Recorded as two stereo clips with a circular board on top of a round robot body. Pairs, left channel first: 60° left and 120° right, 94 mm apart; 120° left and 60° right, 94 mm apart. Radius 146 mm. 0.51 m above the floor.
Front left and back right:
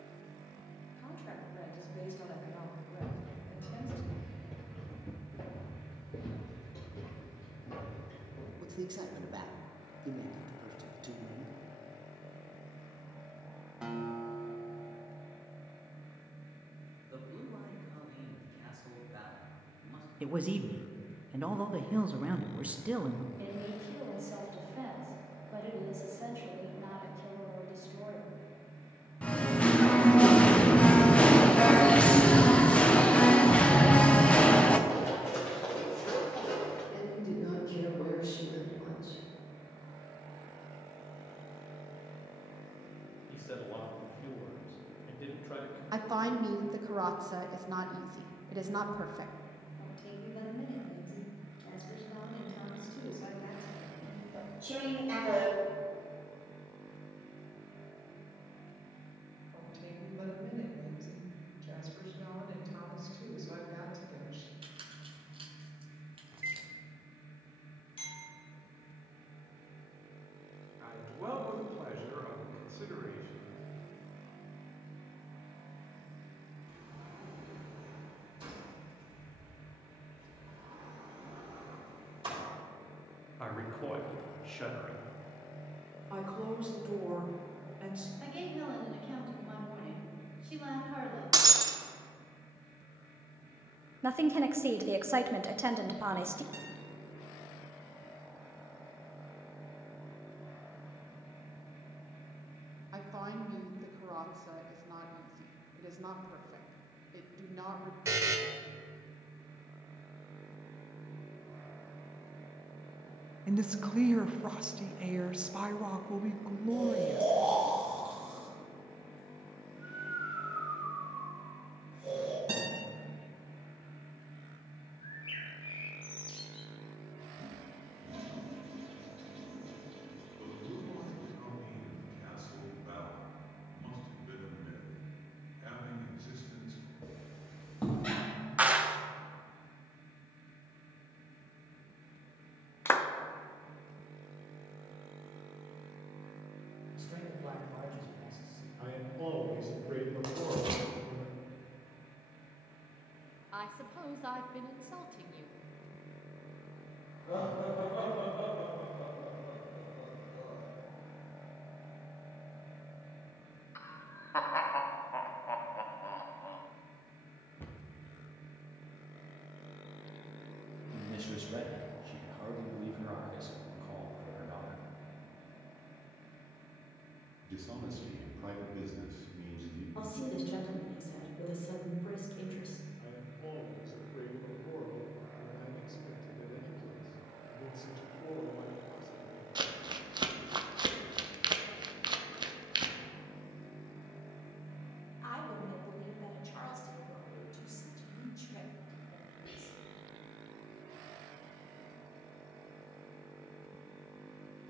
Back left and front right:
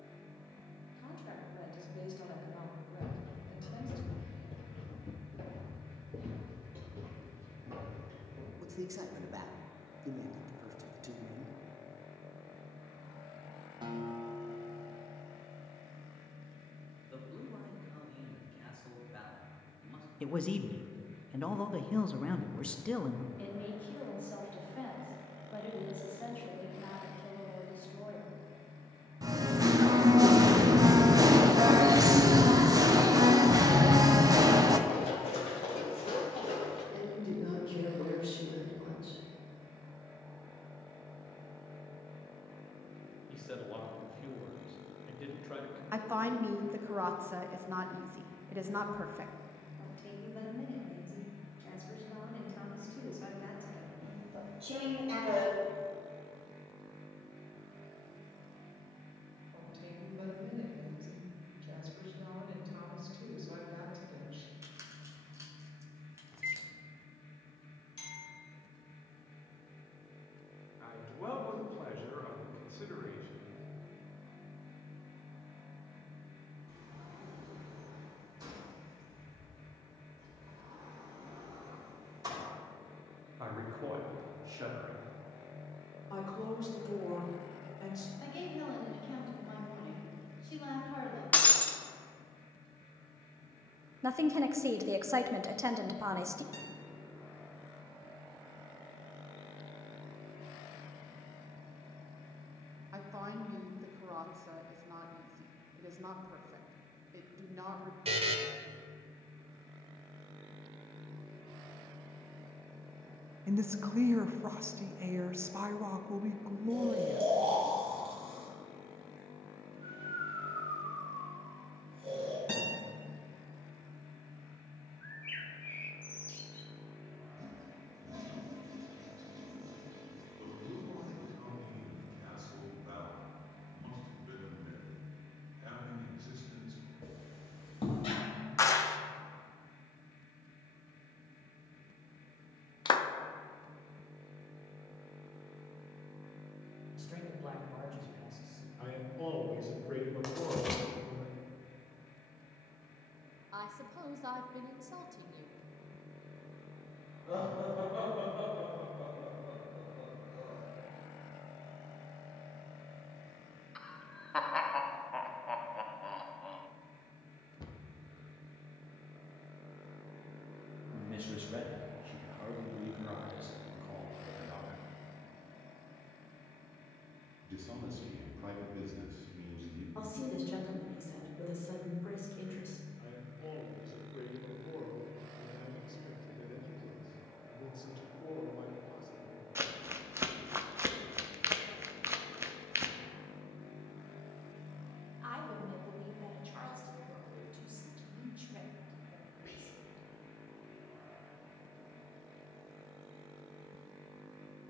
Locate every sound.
1.0 s a woman speaking: 125° left, 2 m
3.0 s footsteps: 160° left, 1.5 m; by 8.5 s straight ahead, 1.7 m
8.6 s a man speaking: 105° right, 0.9 m
13.8 s a guitar: 40° right, 1.3 m
17.1 s a man speaking: 165° right, 2.5 m
20.2 s a man speaking: 175° right, 0.7 m
23.4 s a woman speaking: 175° right, 2 m
29.2 s singing: 15° right, 0.6 m
34.9 s running footsteps: 125° left, 1.3 m; by 36.8 s 130° left, 2.5 m
36.9 s a woman speaking: 105° left, 3.5 m
43.3 s a man speaking: 55° left, 1.1 m
45.9 s a woman speaking: 115° right, 0.8 m
49.8 s a woman speaking: 50° left, 1.7 m
54.0 s chewing: 50° right, 2 m
59.5 s a woman speaking: 75° right, 2.5 m
64.6 s a squeak: 120° right, 1.0 m
66.3 s a microwave: 115° right, 0.7 m
68.0 s a clink: 80° left, 3.5 m
70.8 s a man speaking: straight behind, 1.6 m
76.7 s a sliding door: 105° right, 3 m
83.4 s a man speaking: 25° right, 1.7 m
86.1 s a woman speaking: 165° left, 2 m
88.2 s a woman speaking: 160° left, 3 m
91.3 s breaking glass: 165° right, 0.7 m
94.0 s a woman speaking: 80° right, 0.7 m
96.5 s a guitar: 175° left, 1.0 m
102.9 s a woman speaking: 100° right, 1.1 m
108.0 s a buzzer: 60° right, 0.7 m
113.5 s a woman speaking: 55° right, 0.6 m
116.7 s snoring: 45° right, 1.7 m
122.5 s a guitar: 170° right, 2.5 m
125.0 s a bird: 50° left, 0.8 m
127.4 s a toilet flushing: 115° right, 0.7 m
130.3 s a man speaking: 100° right, 3 m
137.0 s a squeak: 135° left, 2.5 m
138.6 s a clap: 170° left, 0.7 m
142.8 s a clap: 120° left, 0.6 m
146.9 s a man speaking: 145° right, 2.5 m
148.8 s a man speaking: 160° right, 2 m
150.2 s writing: 155° right, 0.6 m
153.5 s a woman speaking: 50° right, 0.8 m
157.3 s laughter: 35° left, 3.5 m
163.8 s laughter: 45° left, 0.7 m
167.6 s a cupboard door: 120° left, 0.8 m
170.9 s a man speaking: 125° right, 1.2 m
177.4 s a man speaking: 95° right, 1.5 m
179.9 s a woman speaking: 55° left, 2 m
183.0 s a man speaking: 95° left, 1.6 m
189.6 s crumpling: 115° right, 0.7 m
195.2 s a woman speaking: 10° left, 2 m
199.4 s whispering: 60° left, 1.6 m